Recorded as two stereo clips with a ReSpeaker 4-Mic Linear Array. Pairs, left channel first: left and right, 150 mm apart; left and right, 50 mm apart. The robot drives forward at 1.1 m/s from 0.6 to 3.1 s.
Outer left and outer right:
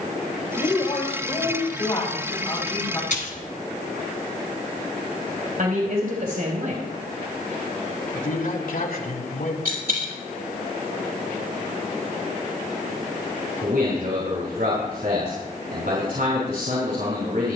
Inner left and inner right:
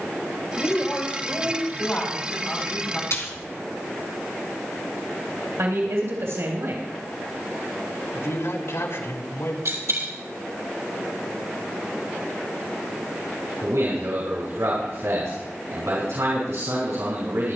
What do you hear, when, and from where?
0.6 s a woman speaking: 45° left (ahead or behind), 3.5 m; by 3.0 s 25° left (ahead or behind), 5.5 m
3.1 s a splash: 60° left (ahead or behind), 2 m
5.6 s a man speaking: 65° right (ahead or behind), 3 m
8.2 s a man speaking: 75° left (ahead or behind), 3 m
9.7 s a dropped coin: 70° right (ahead or behind), 7 m
13.6 s a man speaking: 80° right, 5 m